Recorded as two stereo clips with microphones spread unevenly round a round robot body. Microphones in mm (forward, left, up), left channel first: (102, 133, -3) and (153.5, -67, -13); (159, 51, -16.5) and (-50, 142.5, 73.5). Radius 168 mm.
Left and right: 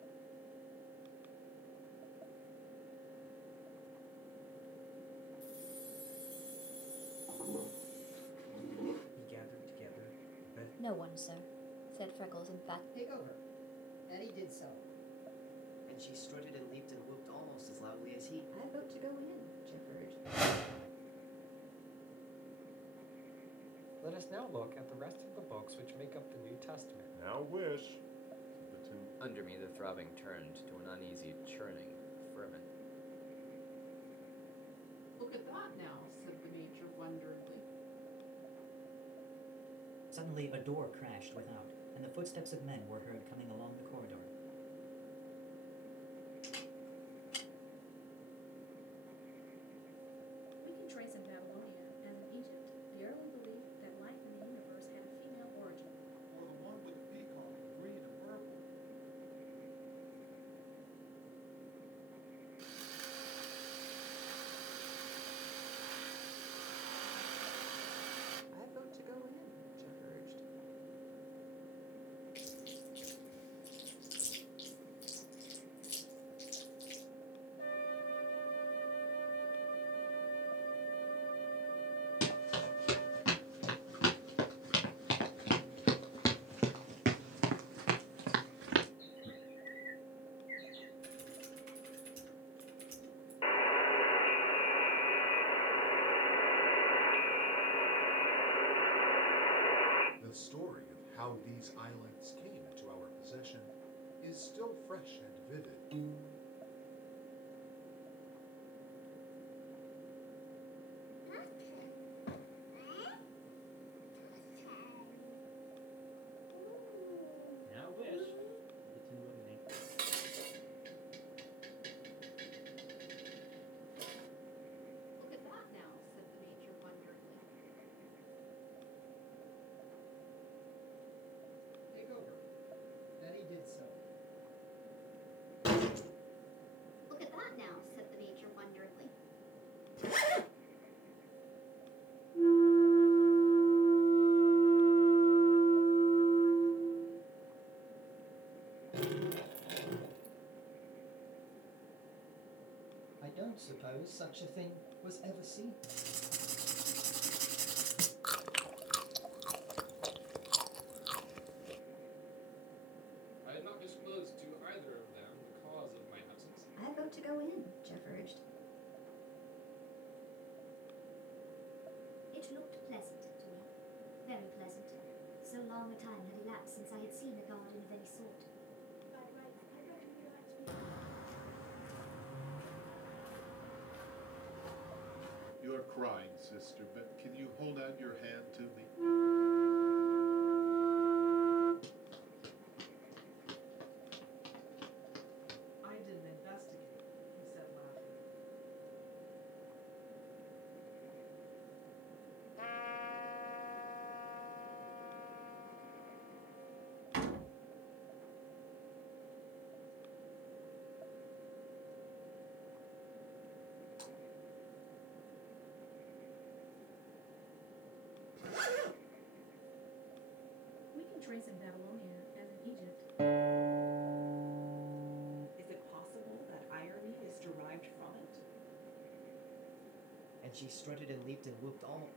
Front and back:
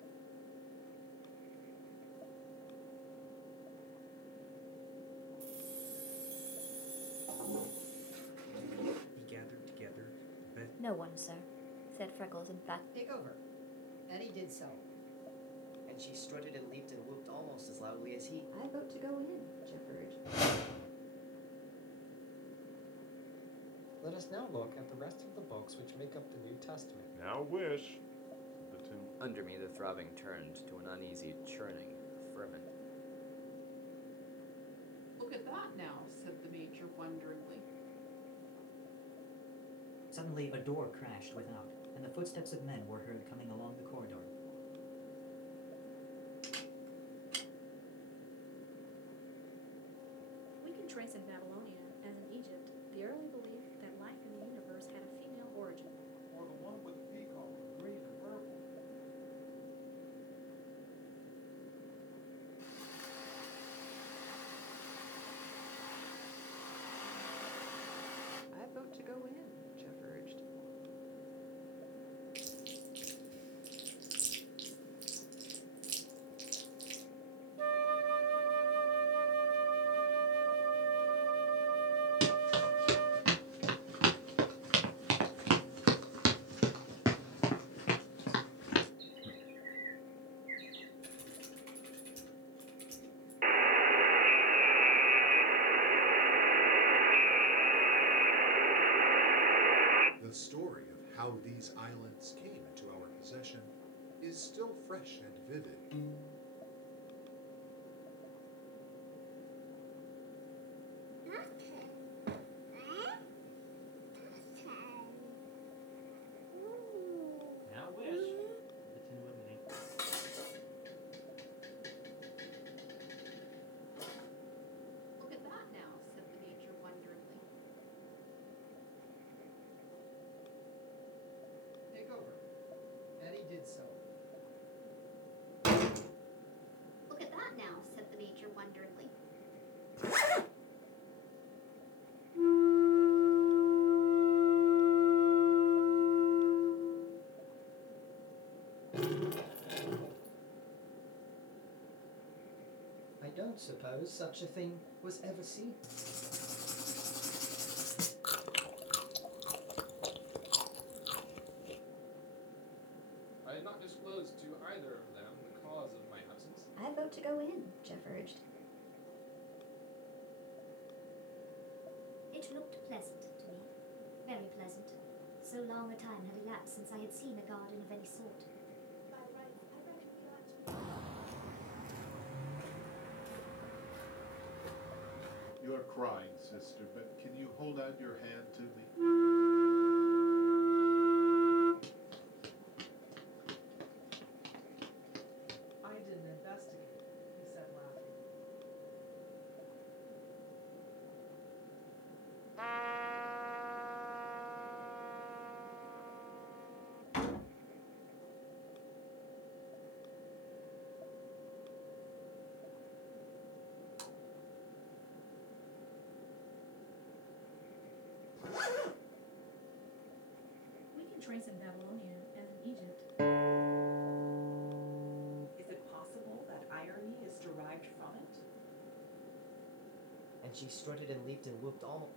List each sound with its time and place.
5.4 s keys jangling: 155° left, 1.9 m; by 8.3 s 175° right, 3 m
7.3 s a toilet flushing: 170° right, 0.6 m
9.2 s a man speaking: 175° left, 1.0 m
10.8 s a woman speaking: 40° left, 1.4 m
12.9 s a woman speaking: 155° left, 2.5 m
15.9 s a man speaking: 105° left, 2.5 m
18.5 s a woman speaking: 110° right, 0.9 m
20.2 s a whoosh: 20° left, 2 m
24.0 s a man speaking: straight ahead, 1.7 m
27.1 s a man speaking: 65° right, 0.9 m
29.2 s a man speaking: 30° left, 0.8 m
35.2 s a woman speaking: 150° left, 3 m
40.1 s a man speaking: 50° right, 2.0 m
46.4 s a camera shutter: 140° left, 5 m
50.6 s a woman speaking: 135° left, 1.7 m
56.3 s a man speaking: 90° right, 2.0 m
62.6 s sawing: 100° right, 0.6 m
68.5 s a woman speaking: 55° right, 0.8 m
72.3 s chewing: 145° left, 2 m
77.6 s a flute: 170° left, 0.7 m
82.2 s running footsteps: 140° left, 4.5 m; by 88.9 s 75° right, 2 m
89.0 s a bird: 170° left, 3 m
91.0 s typing on a keyboard: 140° right, 2.5 m
93.4 s a buzzer: 105° left, 1.2 m
100.2 s a man speaking: straight behind, 1.5 m
105.9 s a piano: 15° right, 0.9 m
111.3 s a child speaking: 105° left, 0.8 m
117.7 s a man speaking: 160° right, 4 m
119.7 s dishes clattering: 70° right, 0.8 m
125.2 s a woman speaking: 130° left, 3 m
131.9 s a woman speaking: 165° left, 3.5 m
135.6 s a door slam: 165° left, 2.5 m
137.1 s a woman speaking: 125° left, 3.5 m
140.0 s a zipper: 55° left, 1.3 m
142.3 s a flute: straight behind, 4.5 m
148.9 s dripping: 115° right, 2.0 m
153.2 s a man speaking: 135° right, 2.0 m
155.8 s writing: 95° right, 0.9 m
158.2 s chewing: 15° left, 0.7 m
163.4 s a man speaking: 115° right, 2 m
166.8 s a woman speaking: 95° left, 2 m
172.3 s a woman speaking: 145° left, 3.5 m
179.1 s a woman speaking: 155° left, 3.5 m
180.7 s footsteps: 85° left, 0.9 m; by 185.5 s 125° left, 4 m
185.6 s a man speaking: 85° right, 1.9 m
189.0 s a flute: 160° right, 0.7 m
191.8 s running footsteps: 155° left, 3 m; by 195.6 s 105° left, 2.5 m
195.8 s a woman speaking: 120° right, 2.5 m
202.6 s a trumpet: 60° left, 0.8 m
207.1 s a door slam: 75° right, 1.9 m
214.0 s a splash: 165° left, 2.5 m
218.4 s a zipper: 80° right, 1.2 m
220.9 s a woman speaking: 150° right, 3.5 m
223.2 s a guitar: 135° right, 0.6 m
225.6 s a woman speaking: 140° right, 2.5 m
230.4 s a man speaking: 115° right, 1.1 m